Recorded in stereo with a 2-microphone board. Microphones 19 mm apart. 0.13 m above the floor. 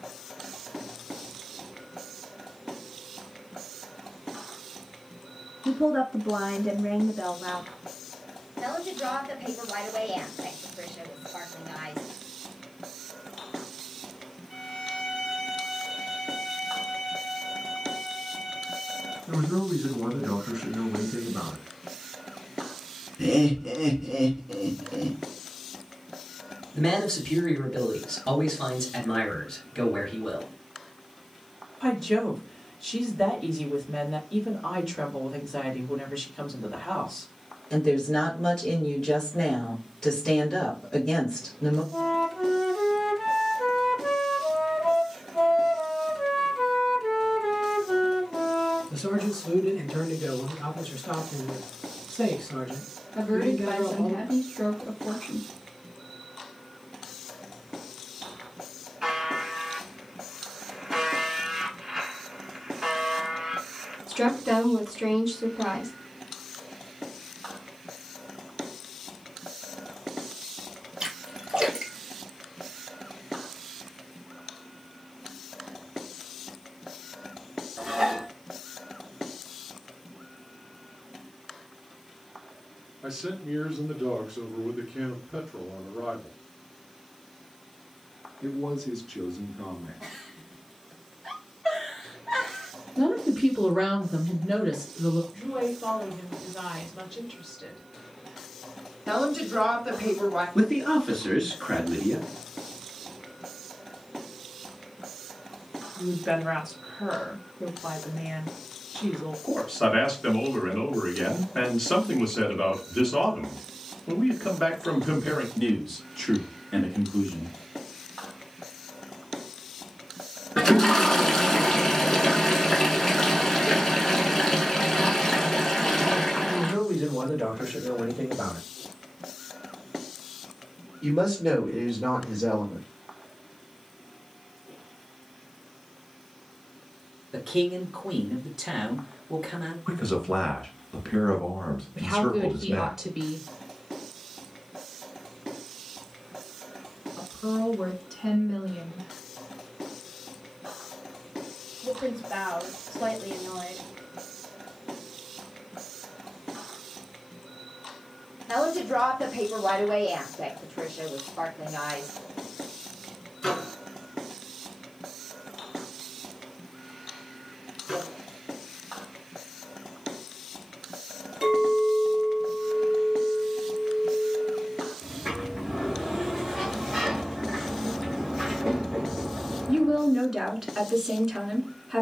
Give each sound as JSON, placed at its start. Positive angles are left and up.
{"t": 5.7, "sound": "a woman speaking", "side_deg": 20, "distance_m": 1.4}
{"t": 8.6, "sound": "a woman speaking", "side_deg": -20, "distance_m": 1.7}
{"t": 14.5, "sound": "a violin", "side_deg": 5, "distance_m": 2.0}
{"t": 19.3, "sound": "a man speaking", "side_deg": -30, "distance_m": 1.5}
{"t": 23.2, "sound": "laughter", "side_deg": -15, "distance_m": 1.2}
{"t": 26.7, "sound": "a man speaking", "side_deg": 30, "distance_m": 1.9}
{"t": 31.8, "sound": "a woman speaking", "side_deg": 20, "distance_m": 2.0}
{"t": 37.7, "sound": "a woman speaking", "side_deg": 20, "distance_m": 1.9}
{"t": 41.9, "sound": "a flute", "side_deg": 5, "distance_m": 0.6}
{"t": 48.9, "sound": "a man speaking", "side_deg": 25, "distance_m": 1.2}
{"t": 53.1, "sound": "a woman speaking", "side_deg": 35, "distance_m": 1.8}
{"t": 59.0, "sound": "a buzzer", "side_deg": -20, "distance_m": 0.9}
{"t": 64.1, "sound": "a woman speaking", "side_deg": -10, "distance_m": 1.9}
{"t": 71.0, "sound": "a splash", "side_deg": -40, "distance_m": 1.1}
{"t": 77.8, "sound": "dishes clattering", "side_deg": -30, "distance_m": 0.9}
{"t": 83.0, "sound": "a man speaking", "side_deg": -15, "distance_m": 1.1}
{"t": 88.4, "sound": "a man speaking", "side_deg": 5, "distance_m": 1.5}
{"t": 90.0, "sound": "a giggle", "side_deg": 0, "distance_m": 2.0}
{"t": 93.0, "sound": "a woman speaking", "side_deg": 0, "distance_m": 1.7}
{"t": 95.3, "sound": "a woman speaking", "side_deg": 5, "distance_m": 2.5}
{"t": 99.1, "sound": "a woman speaking", "side_deg": -15, "distance_m": 1.7}
{"t": 100.5, "sound": "a man speaking", "side_deg": 10, "distance_m": 1.7}
{"t": 106.0, "sound": "a woman speaking", "side_deg": -10, "distance_m": 1.4}
{"t": 109.4, "sound": "a man speaking", "side_deg": 20, "distance_m": 1.4}
{"t": 115.5, "sound": "a man speaking", "side_deg": 0, "distance_m": 1.6}
{"t": 120.6, "sound": "a toilet flushing", "side_deg": 25, "distance_m": 0.8}
{"t": 126.5, "sound": "a man speaking", "side_deg": -10, "distance_m": 2.5}
{"t": 131.0, "sound": "a woman speaking", "side_deg": -5, "distance_m": 2.5}
{"t": 137.3, "sound": "a man speaking", "side_deg": -15, "distance_m": 1.6}
{"t": 139.9, "sound": "a man speaking", "side_deg": 20, "distance_m": 1.1}
{"t": 141.9, "sound": "a woman speaking", "side_deg": -20, "distance_m": 1.2}
{"t": 147.2, "sound": "a woman speaking", "side_deg": 15, "distance_m": 1.1}
{"t": 151.8, "sound": "a woman speaking", "side_deg": -20, "distance_m": 2.5}
{"t": 158.5, "sound": "a woman speaking", "side_deg": -10, "distance_m": 1.3}
{"t": 163.4, "sound": "a microwave", "side_deg": 20, "distance_m": 0.9}
{"t": 167.9, "sound": "a microwave", "side_deg": -25, "distance_m": 1.2}
{"t": 171.4, "sound": "a clink", "side_deg": -35, "distance_m": 1.8}
{"t": 175.0, "sound": "a sliding door", "side_deg": -25, "distance_m": 2.0}
{"t": 179.7, "sound": "a woman speaking", "side_deg": -25, "distance_m": 1.1}